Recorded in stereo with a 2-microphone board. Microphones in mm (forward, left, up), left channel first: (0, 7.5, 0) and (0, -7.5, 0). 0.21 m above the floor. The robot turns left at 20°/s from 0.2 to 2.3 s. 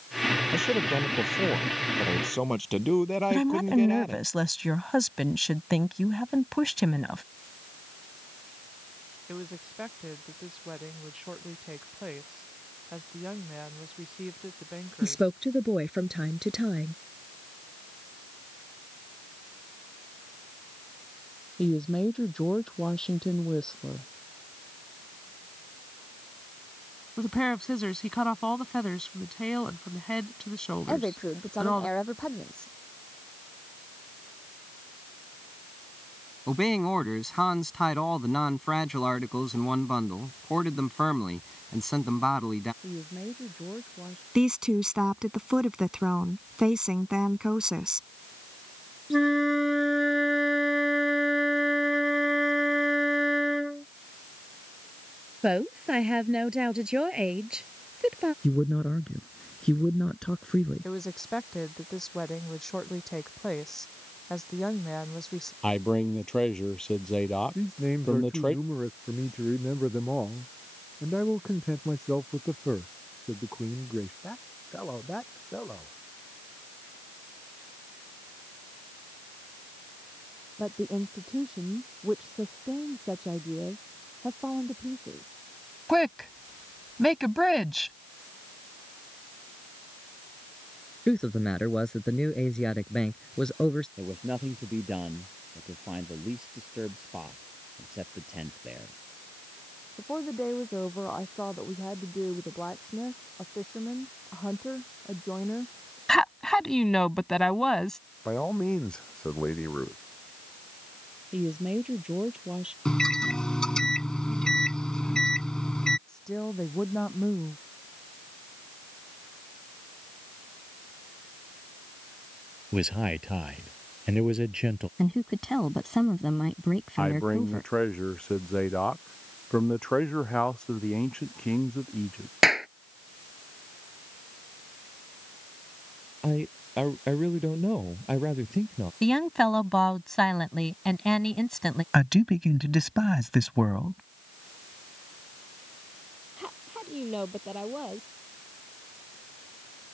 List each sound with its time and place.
0.5 s a man speaking: 155° right; by 4.3 s 170° left
3.3 s a woman speaking: 5° left (ahead or behind)
9.3 s a woman speaking: 50° right (ahead or behind)
15.0 s a woman speaking: 30° right (ahead or behind)
21.6 s a woman speaking: 50° left (ahead or behind)
27.2 s a woman speaking: 45° left (ahead or behind)
30.9 s a woman speaking: 80° left
36.5 s a man speaking: 10° left (ahead or behind)
42.8 s a woman speaking: 40° left (ahead or behind)
44.4 s a woman speaking: 50° right (ahead or behind)
49.1 s a flute: 15° right (ahead or behind)
55.4 s a woman speaking: 60° right (ahead or behind)
58.4 s a man speaking: 65° left (ahead or behind)
60.8 s a woman speaking: 25° left (ahead or behind)
65.6 s a man speaking: 45° left (ahead or behind)
67.5 s a man speaking: centre (ahead or behind)
74.2 s a man speaking: 40° left (ahead or behind)
80.6 s a woman speaking: 40° right (ahead or behind)
85.9 s a woman speaking: 5° left (ahead or behind)
91.1 s a man speaking: 50° left (ahead or behind)
94.0 s a man speaking: 70° right (ahead or behind)
100.0 s a woman speaking: 80° left
106.1 s a woman speaking: 30° left (ahead or behind)
108.2 s a man speaking: 80° left
111.3 s a woman speaking: 75° right (ahead or behind)
112.8 s a microwave: 50° left (ahead or behind)
116.1 s a woman speaking: 45° left (ahead or behind)
122.7 s a man speaking: 50° right (ahead or behind)
125.0 s a woman speaking: 25° left (ahead or behind)
127.0 s a man speaking: 65° left (ahead or behind)
132.4 s a clap: 20° right (ahead or behind)
136.2 s a man speaking: 15° right (ahead or behind)
139.0 s a woman speaking: 30° left (ahead or behind)
141.9 s a man speaking: 15° right (ahead or behind)
146.4 s a woman speaking: 50° right (ahead or behind)